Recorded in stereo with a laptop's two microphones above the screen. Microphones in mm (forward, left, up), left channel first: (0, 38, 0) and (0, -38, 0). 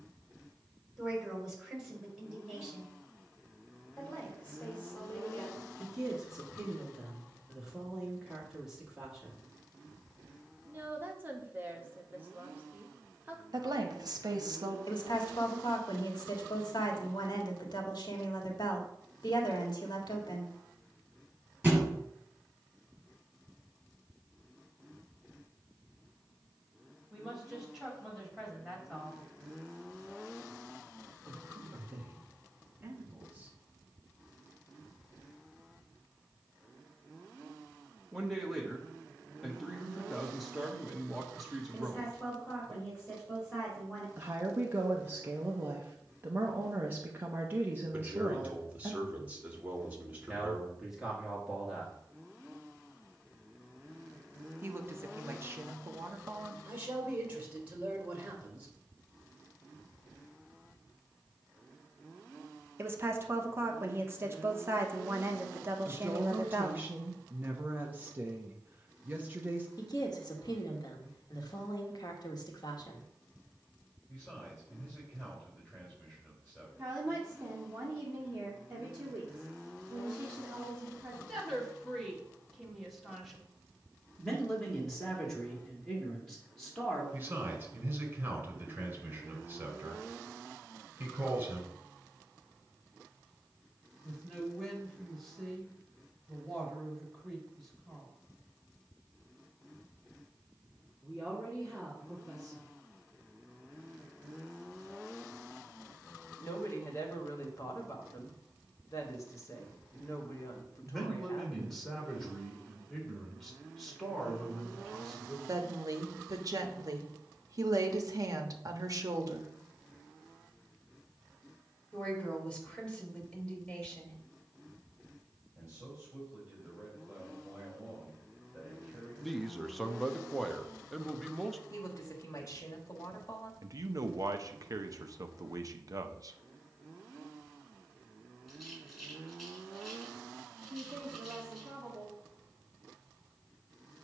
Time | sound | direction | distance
1.0 | a woman speaking | 5° right (ahead or behind) | 4 m
4.0 | a woman speaking | 25° left (ahead or behind) | 2 m
5.8 | a woman speaking | 10° right (ahead or behind) | 2.5 m
10.7 | a woman speaking | 30° right (ahead or behind) | 1.6 m
13.5 | a woman speaking | 60° right (ahead or behind) | 1.2 m
14.9 | a woman speaking | 70° left (ahead or behind) | 1.4 m
21.6 | a thud | 25° right (ahead or behind) | 4 m
27.1 | a woman speaking | 5° right (ahead or behind) | 4 m
31.2 | a man speaking | 25° right (ahead or behind) | 1.8 m
38.1 | a man speaking | 5° right (ahead or behind) | 1.0 m
41.7 | a woman speaking | centre (ahead or behind) | 3.5 m
44.2 | a woman speaking | 30° right (ahead or behind) | 0.9 m
47.9 | a man speaking | 20° right (ahead or behind) | 2 m
50.3 | a man speaking | 10° right (ahead or behind) | 1.8 m
54.6 | a woman speaking | 35° right (ahead or behind) | 1.0 m
56.6 | a man speaking | 20° right (ahead or behind) | 3 m
62.8 | a woman speaking | 35° right (ahead or behind) | 1.0 m
65.8 | a woman speaking | 25° right (ahead or behind) | 0.8 m
69.8 | a woman speaking | 60° left (ahead or behind) | 1.4 m
74.1 | a man speaking | 5° left (ahead or behind) | 4 m
76.8 | a woman speaking | 20° right (ahead or behind) | 2 m
81.3 | a woman speaking | centre (ahead or behind) | 2.5 m
84.2 | a man speaking | 5° left (ahead or behind) | 2.5 m
87.1 | a man speaking | 25° right (ahead or behind) | 3 m
94.0 | a man speaking | centre (ahead or behind) | 3.5 m
101.0 | a woman speaking | centre (ahead or behind) | 3 m
106.4 | a woman speaking | 45° left (ahead or behind) | 1.7 m
110.8 | a man speaking | centre (ahead or behind) | 3 m
115.5 | a woman speaking | 50° right (ahead or behind) | 1.2 m
121.9 | a woman speaking | 10° left (ahead or behind) | 3 m
125.5 | a man speaking | 15° right (ahead or behind) | 4 m
129.2 | a man speaking | centre (ahead or behind) | 0.9 m
131.7 | a woman speaking | 50° left (ahead or behind) | 1.4 m
133.6 | a man speaking | 50° right (ahead or behind) | 0.7 m
138.5 | a rattle | centre (ahead or behind) | 3 m
140.7 | a woman speaking | 20° right (ahead or behind) | 1.8 m